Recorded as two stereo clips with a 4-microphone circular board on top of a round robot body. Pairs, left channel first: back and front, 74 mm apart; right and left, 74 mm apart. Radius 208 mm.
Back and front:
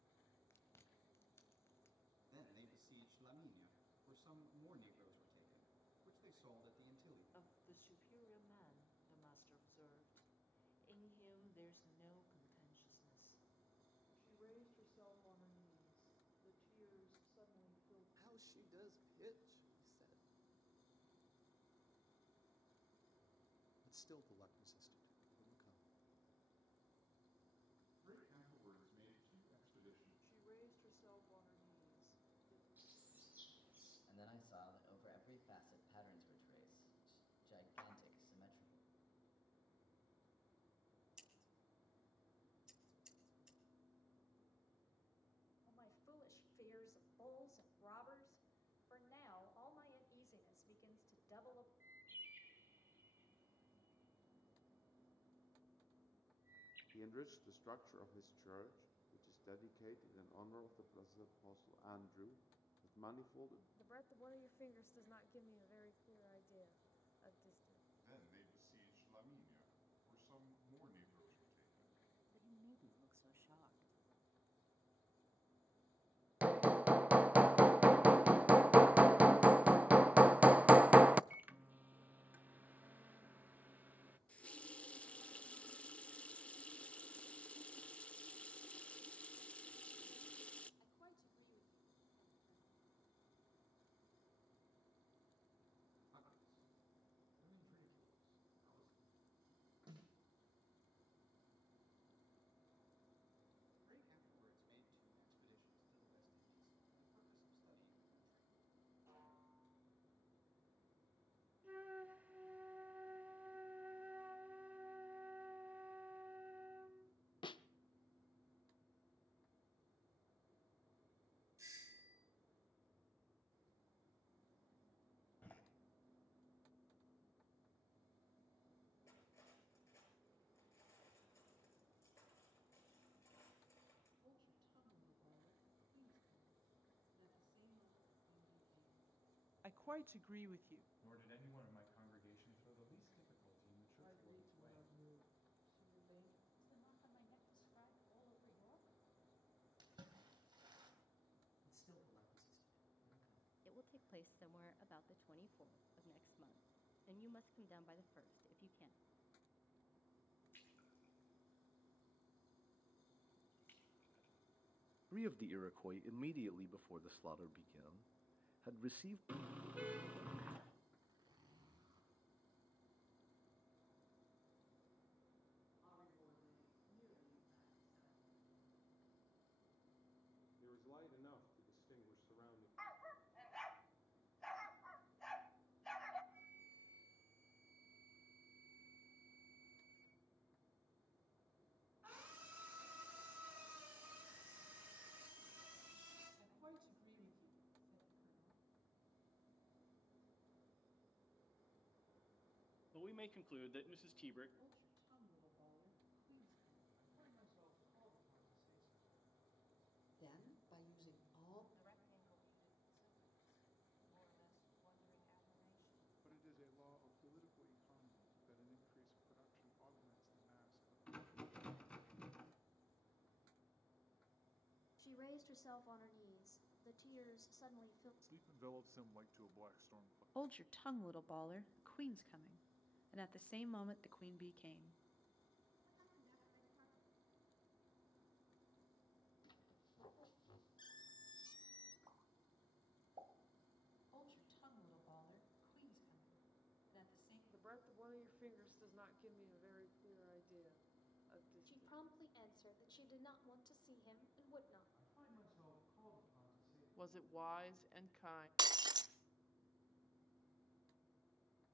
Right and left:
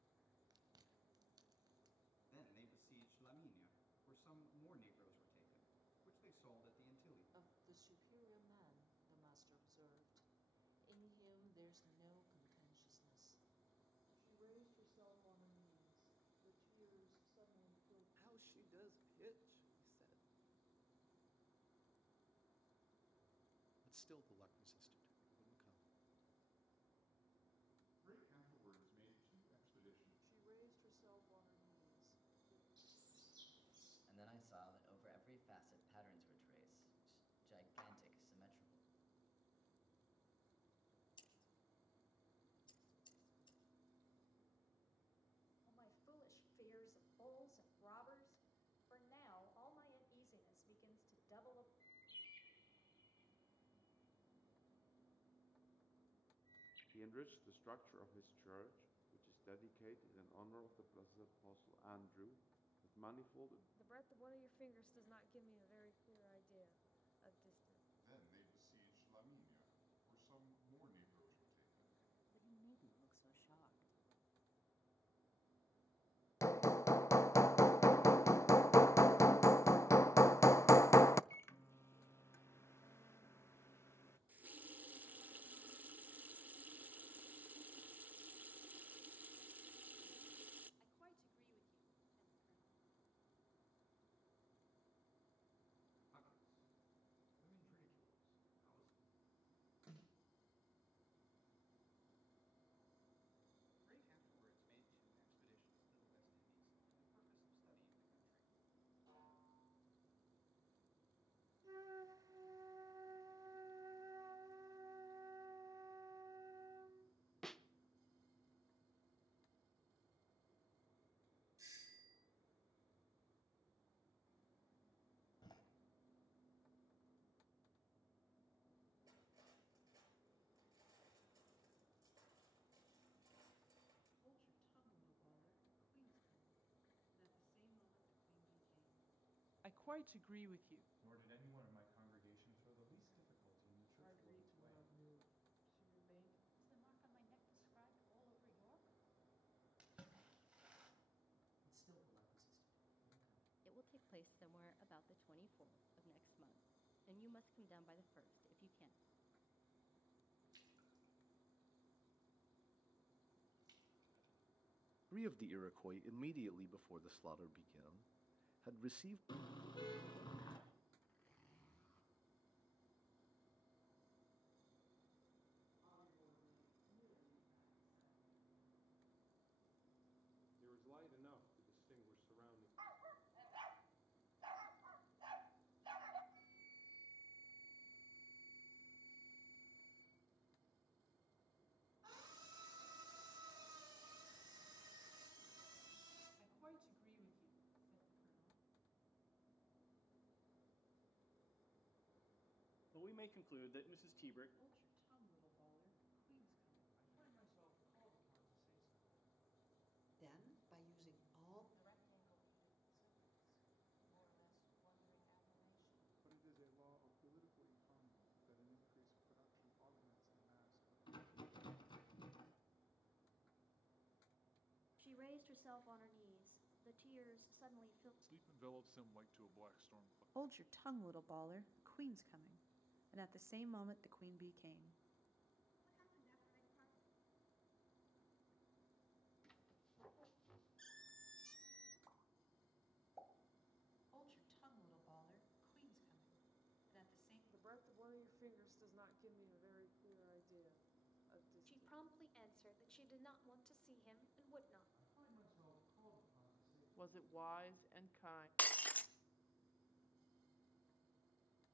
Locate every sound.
0.5 s chewing: 120° left, 1.4 m
2.3 s a man speaking: 30° right, 4.5 m
7.3 s a woman speaking: 120° left, 1.7 m
14.2 s a woman speaking: 105° left, 2 m
18.2 s a woman speaking: 35° left, 1.6 m
23.8 s a man speaking: 170° right, 1.1 m
28.0 s a man speaking: 40° left, 5.5 m
30.2 s a woman speaking: 125° left, 1.9 m
32.8 s a bird: 70° left, 8.5 m
34.1 s a man speaking: straight behind, 3.5 m
37.8 s a clap: 115° right, 3 m
41.2 s scissors: 80° right, 2 m
45.7 s a woman speaking: 135° right, 3 m
51.8 s a bird: 55° right, 4.5 m
56.9 s a man speaking: 150° right, 1.2 m
63.8 s a woman speaking: 155° right, 1.1 m
68.0 s a man speaking: 55° left, 5 m
72.3 s a woman speaking: 45° right, 1.2 m
76.4 s hammering: 65° right, 0.5 m
81.3 s a microwave: 55° right, 0.9 m
84.3 s a running tap: 125° left, 0.7 m
90.8 s a woman speaking: 170° right, 2 m
96.1 s a man speaking: 15° right, 7 m
99.9 s a snare drum: 15° left, 8 m
103.8 s a man speaking: 20° left, 4.5 m
109.1 s a snare drum: 55° left, 9 m
111.6 s a flute: 65° left, 0.9 m
117.4 s a snare drum: 175° right, 0.6 m
121.6 s a doorbell: 50° left, 5.5 m
125.4 s a door slam: 110° right, 2.5 m
129.1 s cutlery clinking: 125° left, 7 m
134.2 s a woman speaking: 10° right, 7.5 m
139.6 s a woman speaking: 40° left, 0.8 m
141.0 s a man speaking: 125° left, 3.5 m
144.0 s a woman speaking: 5° left, 5 m
146.6 s a woman speaking: 165° left, 4 m
149.8 s a splash: 15° left, 4 m
151.6 s a man speaking: 130° left, 5.5 m
153.7 s a woman speaking: 140° right, 0.8 m
160.5 s a splash: 115° left, 3.5 m
165.1 s a man speaking: 35° left, 0.8 m
169.3 s a car horn: 70° right, 3 m
171.0 s a zipper: 15° right, 6.5 m
175.8 s a woman speaking: 90° left, 7 m
180.6 s a man speaking: 155° left, 2 m
182.8 s a dog barking: 95° left, 0.8 m
186.3 s a flute: 65° left, 6.5 m
192.0 s a scream: 70° left, 8 m
196.4 s a woman speaking: 15° left, 6 m
202.9 s a man speaking: 105° right, 1.2 m
204.6 s a woman speaking: 15° left, 7.5 m
207.0 s a man speaking: straight ahead, 3.5 m
210.2 s a woman speaking: straight behind, 2 m
211.7 s a woman speaking: 130° right, 4.5 m
216.2 s a man speaking: 90° left, 1.7 m
221.1 s a rattle: 105° right, 1.3 m
225.0 s a woman speaking: 155° left, 1.8 m
228.2 s a man speaking: 20° left, 0.9 m
230.3 s a woman speaking: 115° left, 1.0 m
235.8 s a woman speaking: 20° right, 8.5 m
239.4 s a squeak: 170° right, 1.2 m
242.1 s a pop: 5° right, 2.5 m
244.1 s a woman speaking: 170° right, 4.5 m
247.5 s a woman speaking: 65° left, 1.9 m
251.7 s a woman speaking: 170° right, 2 m
254.9 s a man speaking: 100° left, 5.5 m
257.0 s a woman speaking: 110° right, 1.0 m
258.6 s breaking glass: 20° right, 0.7 m